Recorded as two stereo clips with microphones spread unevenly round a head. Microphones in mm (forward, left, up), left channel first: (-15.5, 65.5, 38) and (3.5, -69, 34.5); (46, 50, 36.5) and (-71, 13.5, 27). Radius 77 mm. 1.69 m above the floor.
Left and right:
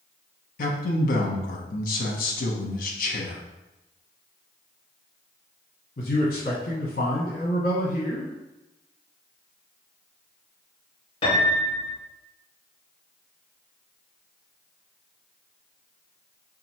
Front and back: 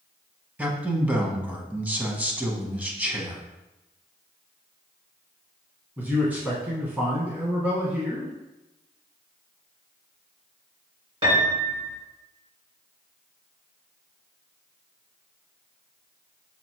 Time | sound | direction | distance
0.6 | a man speaking | 120° left | 0.9 m
6.0 | a man speaking | 120° left | 1.0 m
11.2 | a piano | 145° left | 2.0 m